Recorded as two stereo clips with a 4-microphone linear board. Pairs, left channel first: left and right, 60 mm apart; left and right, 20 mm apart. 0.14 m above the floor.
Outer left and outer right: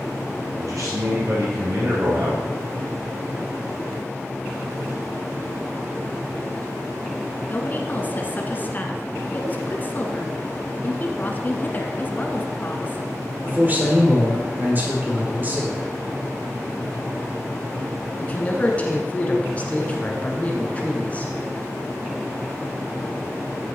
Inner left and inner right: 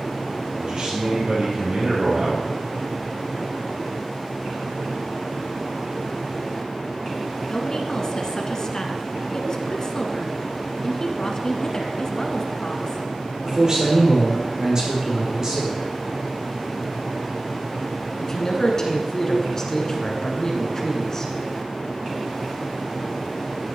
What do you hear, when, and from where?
0.6 s a man speaking: 60° right (ahead or behind), 3.5 m
7.5 s a woman speaking: 35° left (ahead or behind), 1.2 m
13.4 s a man speaking: 30° right (ahead or behind), 3 m
18.2 s a man speaking: 25° left (ahead or behind), 1.6 m